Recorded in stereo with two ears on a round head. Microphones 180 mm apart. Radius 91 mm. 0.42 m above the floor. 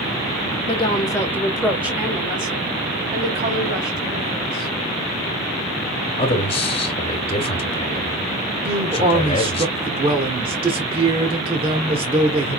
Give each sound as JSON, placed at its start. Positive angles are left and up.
{"t": 0.7, "sound": "a woman speaking", "side_deg": 30, "distance_m": 1.6}
{"t": 6.2, "sound": "a man speaking", "side_deg": 30, "distance_m": 1.4}
{"t": 8.7, "sound": "a man speaking", "side_deg": -25, "distance_m": 0.9}